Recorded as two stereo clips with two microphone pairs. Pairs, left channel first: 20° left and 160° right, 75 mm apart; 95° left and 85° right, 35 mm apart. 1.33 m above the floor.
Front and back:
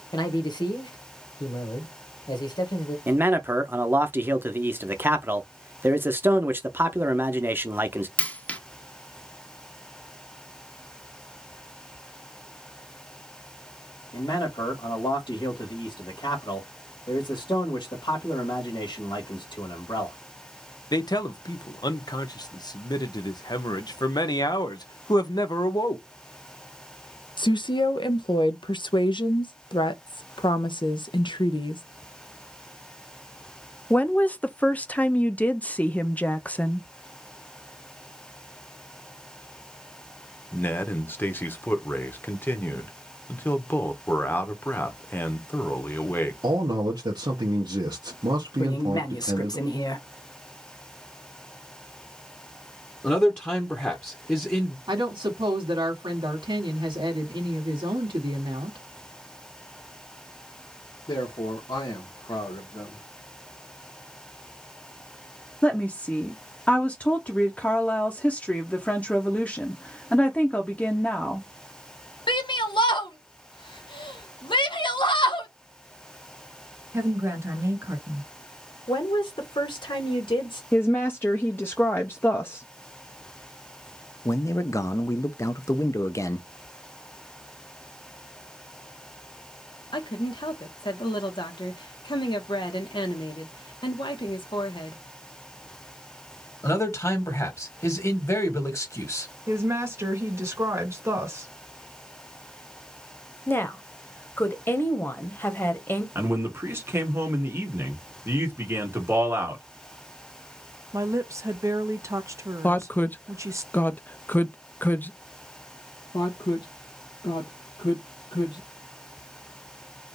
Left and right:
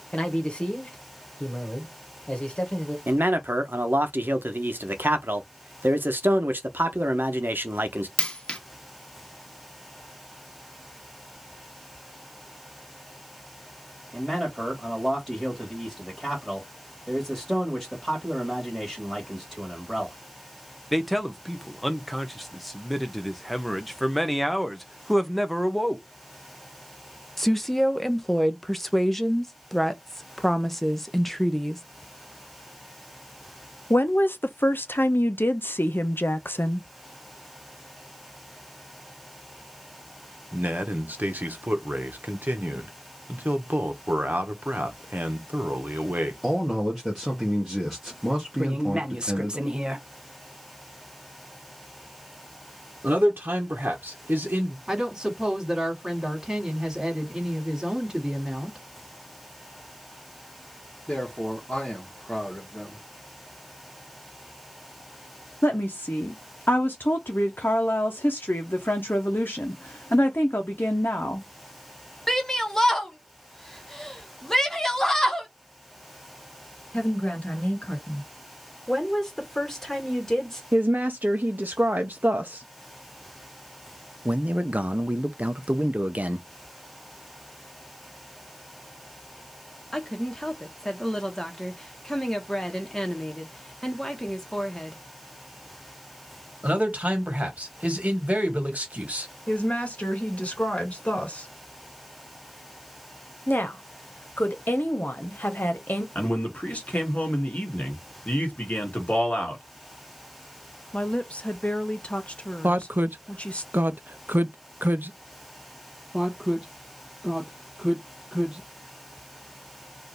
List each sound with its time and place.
0.1 s a man speaking: 40° left, 1.4 m
3.1 s a man speaking: 100° right, 0.8 m
8.2 s a dropped coin: 70° left, 0.9 m
14.1 s a man speaking: 5° left, 1.8 m
20.9 s a man speaking: 10° left, 0.8 m
27.4 s a woman speaking: 10° left, 0.8 m
33.9 s a woman speaking: 90° left, 0.7 m
40.5 s a man speaking: 45° right, 1.1 m
46.4 s a man speaking: 170° right, 1.2 m
48.6 s a man speaking: 15° right, 1.0 m
53.0 s a man speaking: 55° right, 1.0 m
54.9 s a woman speaking: 155° right, 2 m
61.1 s a man speaking: 25° left, 1.3 m
65.6 s a woman speaking: 95° left, 0.8 m
72.3 s a shout: 20° left, 1.2 m
76.9 s a woman speaking: 145° left, 2.5 m
78.9 s a woman speaking: 20° left, 1.8 m
80.7 s a woman speaking: 45° right, 0.7 m
84.2 s a man speaking: 35° right, 0.7 m
89.9 s a woman speaking: 20° left, 1.3 m
96.6 s a man speaking: 35° right, 1.9 m
99.5 s a woman speaking: 145° left, 2 m
103.5 s a woman speaking: 80° left, 1.1 m
106.2 s a man speaking: 140° left, 2 m
110.9 s a woman speaking: 150° left, 0.9 m
112.6 s a woman speaking: 50° right, 0.5 m
116.1 s a woman speaking: straight ahead, 1.2 m